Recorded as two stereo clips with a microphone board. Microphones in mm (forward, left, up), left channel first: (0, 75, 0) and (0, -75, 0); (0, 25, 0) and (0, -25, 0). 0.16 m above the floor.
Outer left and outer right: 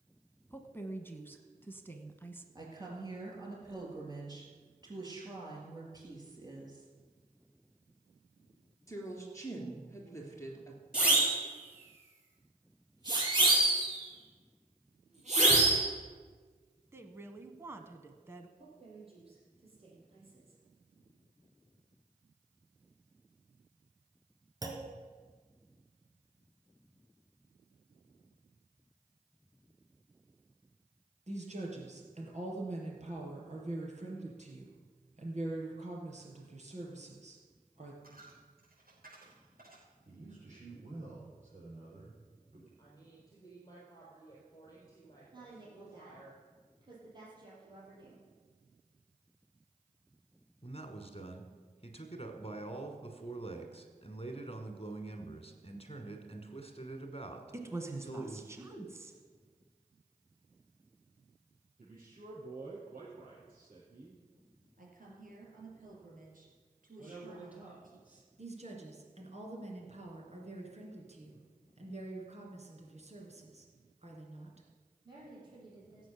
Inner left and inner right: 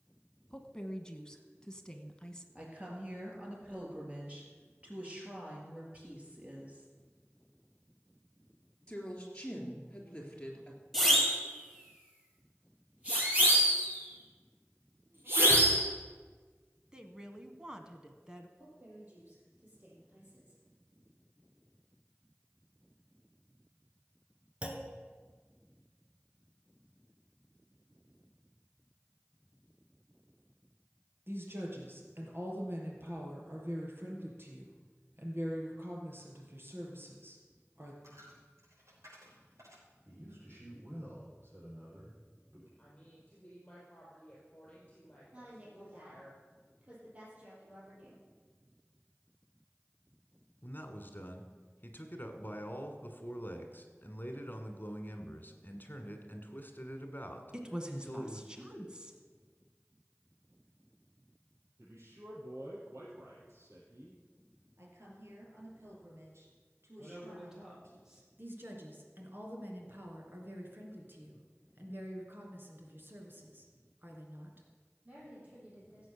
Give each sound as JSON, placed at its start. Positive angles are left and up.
{"t": 0.5, "sound": "a woman speaking", "side_deg": 15, "distance_m": 1.1}
{"t": 2.5, "sound": "a woman speaking", "side_deg": -25, "distance_m": 3.5}
{"t": 8.9, "sound": "a woman speaking", "side_deg": 20, "distance_m": 3.0}
{"t": 10.9, "sound": "a siren", "side_deg": -5, "distance_m": 3.5}
{"t": 16.9, "sound": "a woman speaking", "side_deg": -15, "distance_m": 1.0}
{"t": 18.6, "sound": "a woman speaking", "side_deg": -40, "distance_m": 6.0}
{"t": 24.6, "sound": "a clunk", "side_deg": -25, "distance_m": 1.8}
{"t": 31.3, "sound": "a woman speaking", "side_deg": -50, "distance_m": 3.5}
{"t": 38.0, "sound": "a dropped coin", "side_deg": -85, "distance_m": 6.5}
{"t": 40.0, "sound": "a man speaking", "side_deg": -60, "distance_m": 6.0}
{"t": 42.8, "sound": "a woman speaking", "side_deg": 25, "distance_m": 4.0}
{"t": 45.3, "sound": "a woman speaking", "side_deg": -30, "distance_m": 4.5}
{"t": 50.6, "sound": "a man speaking", "side_deg": 40, "distance_m": 1.5}
{"t": 57.5, "sound": "a woman speaking", "side_deg": -20, "distance_m": 1.4}
{"t": 61.8, "sound": "a man speaking", "side_deg": -75, "distance_m": 6.0}
{"t": 64.8, "sound": "a woman speaking", "side_deg": -65, "distance_m": 3.5}
{"t": 67.0, "sound": "a man speaking", "side_deg": -10, "distance_m": 4.5}
{"t": 68.4, "sound": "a woman speaking", "side_deg": -50, "distance_m": 2.5}
{"t": 75.0, "sound": "a woman speaking", "side_deg": -30, "distance_m": 7.0}